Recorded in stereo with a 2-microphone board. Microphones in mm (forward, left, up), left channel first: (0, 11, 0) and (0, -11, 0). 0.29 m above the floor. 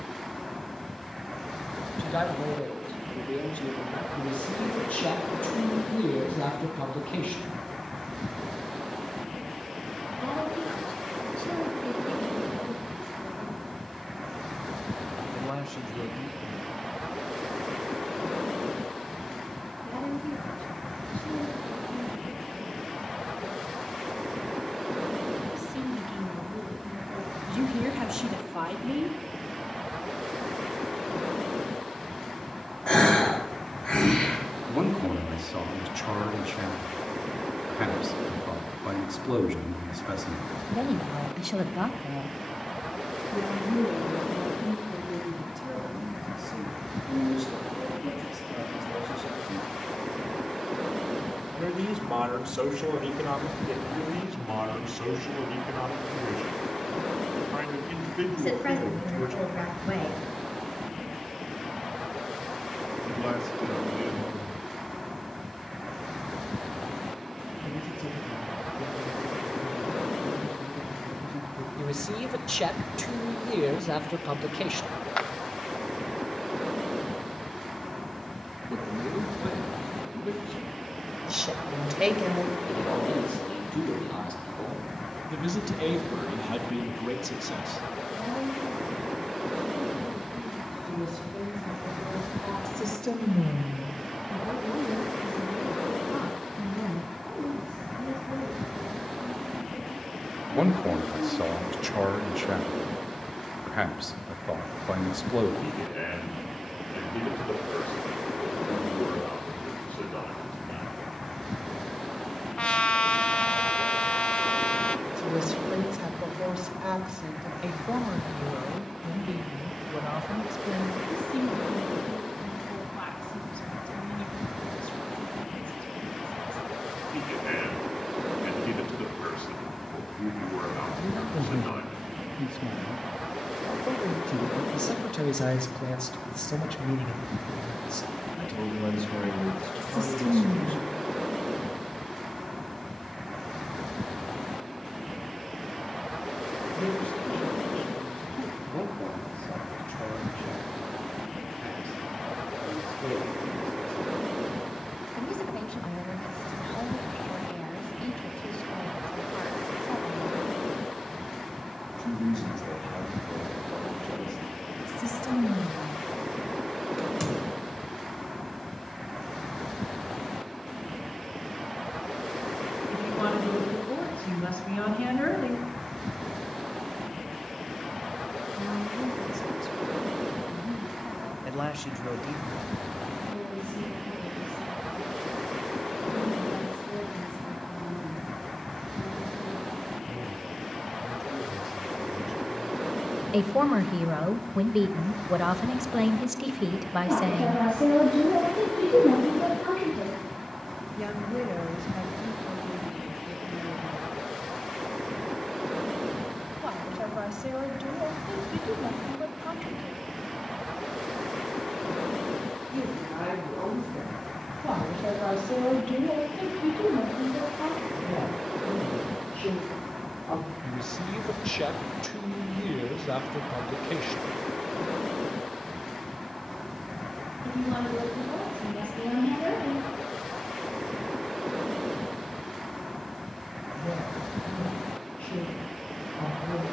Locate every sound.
2.0 s a man speaking: 45° left (ahead or behind), 1.8 m; by 4.0 s 60° left (ahead or behind), 3.5 m
4.2 s a man speaking: 70° left (ahead or behind), 7.5 m
10.2 s a woman speaking: 55° left (ahead or behind), 4 m
15.3 s a man speaking: 15° left (ahead or behind), 0.9 m
19.8 s a woman speaking: 75° left (ahead or behind), 6 m
25.5 s a woman speaking: 10° right (ahead or behind), 3 m
27.5 s a woman speaking: 25° right (ahead or behind), 1.5 m
32.9 s a gasp: 40° left (ahead or behind), 3 m
34.7 s a man speaking: centre (ahead or behind), 2.5 m
40.7 s a woman speaking: 15° right (ahead or behind), 1.1 m
43.3 s a woman speaking: 40° left (ahead or behind), 5 m
45.5 s a man speaking: centre (ahead or behind), 6 m
51.5 s a man speaking: 25° right (ahead or behind), 1.8 m
53.9 s a man speaking: 15° right (ahead or behind), 1.9 m
58.4 s a woman speaking: 55° left (ahead or behind), 3 m
63.0 s a man speaking: 15° left (ahead or behind), 1.9 m
67.6 s a man speaking: 60° left (ahead or behind), 6 m
71.8 s a man speaking: 20° left (ahead or behind), 1.0 m
75.2 s a clap: 40° left (ahead or behind), 0.9 m
78.7 s a man speaking: 30° left (ahead or behind), 4 m
81.3 s a woman speaking: 20° right (ahead or behind), 1.4 m
82.7 s a man speaking: 60° left (ahead or behind), 7 m
85.3 s a man speaking: 10° left (ahead or behind), 2 m
88.1 s a woman speaking: 75° left (ahead or behind), 8 m
90.7 s a woman speaking: 55° left (ahead or behind), 5.5 m
92.7 s a woman speaking: 25° left (ahead or behind), 1.3 m
94.3 s a woman speaking: 40° left (ahead or behind), 2.5 m
97.2 s a woman speaking: 55° left (ahead or behind), 8 m
100.5 s a man speaking: 5° right (ahead or behind), 1.1 m
105.6 s a man speaking: 80° left, 7.5 m
112.6 s a trumpet: 50° left (ahead or behind), 0.6 m
115.1 s a woman speaking: 25° right (ahead or behind), 1.3 m
117.6 s a woman speaking: 20° right (ahead or behind), 1.0 m
121.1 s a woman speaking: 60° left (ahead or behind), 2.5 m
127.1 s a man speaking: 60° left (ahead or behind), 3 m
131.0 s a man speaking: 45° left (ahead or behind), 1.3 m
134.7 s a man speaking: 40° left (ahead or behind), 1.8 m
138.4 s a man speaking: 60° left (ahead or behind), 3 m
139.8 s a woman speaking: 25° left (ahead or behind), 3 m
146.8 s a man speaking: 70° left (ahead or behind), 3 m
148.7 s a man speaking: 65° left (ahead or behind), 6 m
155.2 s a woman speaking: 50° left (ahead or behind), 1.6 m
161.9 s a man speaking: 35° left (ahead or behind), 6.5 m
164.9 s a woman speaking: 25° left (ahead or behind), 2.5 m
167.0 s a crack: 15° left (ahead or behind), 3.5 m
172.9 s a woman speaking: 70° left (ahead or behind), 4 m
178.5 s a woman speaking: 15° left (ahead or behind), 3 m
181.4 s a man speaking: 5° left (ahead or behind), 1.0 m
183.3 s a woman speaking: 75° left (ahead or behind), 7.5 m
190.0 s a man speaking: centre (ahead or behind), 5 m
193.3 s a woman speaking: 15° right (ahead or behind), 1.0 m
197.1 s a woman speaking: 75° left (ahead or behind), 6.5 m
201.0 s a woman speaking: 20° left (ahead or behind), 1.8 m
206.6 s a woman speaking: 25° right (ahead or behind), 1.5 m
212.7 s a woman speaking: 75° left (ahead or behind), 8 m
214.6 s a woman speaking: 55° left (ahead or behind), 8 m
217.9 s a man speaking: 85° left, 10 m
220.6 s a man speaking: 25° left (ahead or behind), 0.9 m
227.4 s a woman speaking: 80° left, 7 m
233.7 s a man speaking: 70° left (ahead or behind), 5.5 m